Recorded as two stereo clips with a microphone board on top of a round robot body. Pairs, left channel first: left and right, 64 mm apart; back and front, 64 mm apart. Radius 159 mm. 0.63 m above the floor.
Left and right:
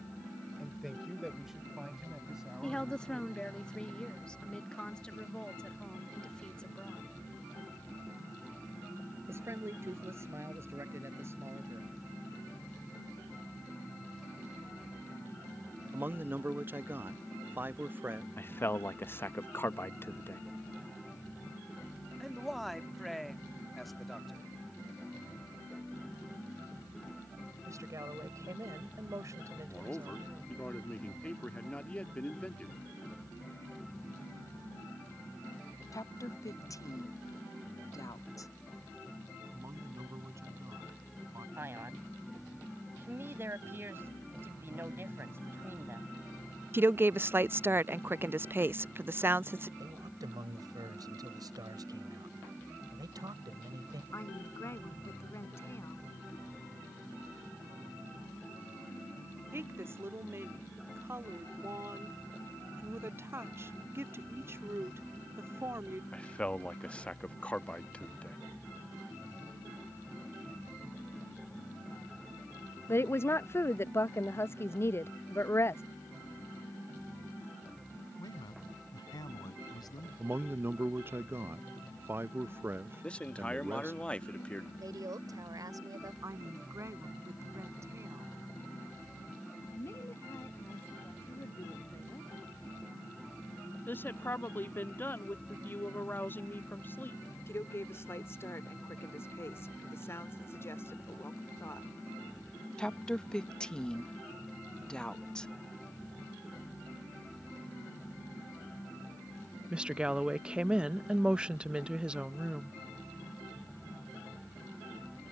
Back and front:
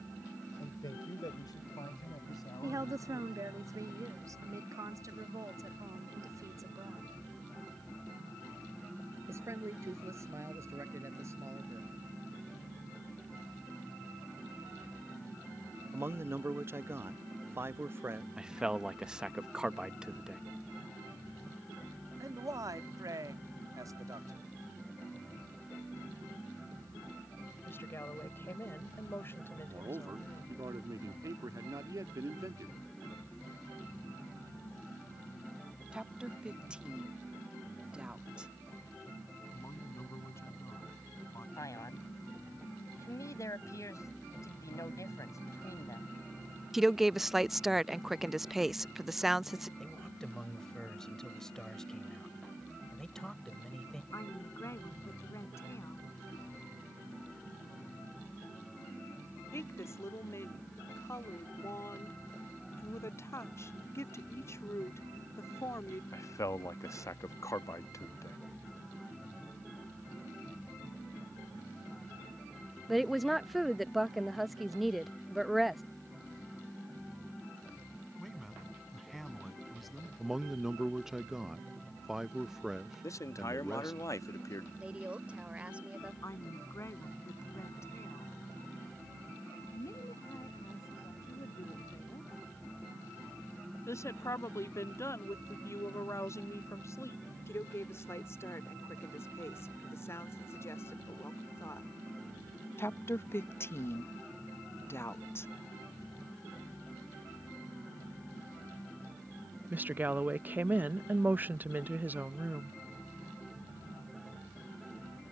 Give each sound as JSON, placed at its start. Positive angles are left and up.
{"t": 0.6, "sound": "a man speaking", "azimuth_deg": 180}
{"t": 2.6, "sound": "a woman speaking", "azimuth_deg": 15}
{"t": 9.3, "sound": "a man speaking", "azimuth_deg": -45}
{"t": 15.9, "sound": "a man speaking", "azimuth_deg": -40}
{"t": 18.4, "sound": "a man speaking", "azimuth_deg": 70}
{"t": 22.2, "sound": "a man speaking", "azimuth_deg": 0}
{"t": 27.6, "sound": "a woman speaking", "azimuth_deg": -130}
{"t": 29.7, "sound": "a man speaking", "azimuth_deg": 20}
{"t": 35.9, "sound": "a woman speaking", "azimuth_deg": 75}
{"t": 39.5, "sound": "a man speaking", "azimuth_deg": -135}
{"t": 41.6, "sound": "a man speaking", "azimuth_deg": -145}
{"t": 46.7, "sound": "a woman speaking", "azimuth_deg": -80}
{"t": 49.8, "sound": "a man speaking", "azimuth_deg": -100}
{"t": 54.1, "sound": "a woman speaking", "azimuth_deg": 135}
{"t": 59.5, "sound": "a woman speaking", "azimuth_deg": -140}
{"t": 66.1, "sound": "a man speaking", "azimuth_deg": 155}
{"t": 72.9, "sound": "a woman speaking", "azimuth_deg": 90}
{"t": 78.2, "sound": "a man speaking", "azimuth_deg": 90}
{"t": 80.2, "sound": "a man speaking", "azimuth_deg": -80}
{"t": 83.0, "sound": "a man speaking", "azimuth_deg": 160}
{"t": 84.8, "sound": "a woman speaking", "azimuth_deg": -70}
{"t": 86.2, "sound": "a woman speaking", "azimuth_deg": -135}
{"t": 89.7, "sound": "a woman speaking", "azimuth_deg": 140}
{"t": 93.9, "sound": "a woman speaking", "azimuth_deg": 145}
{"t": 97.5, "sound": "a woman speaking", "azimuth_deg": 135}
{"t": 102.8, "sound": "a woman speaking", "azimuth_deg": 160}
{"t": 109.7, "sound": "a woman speaking", "azimuth_deg": -30}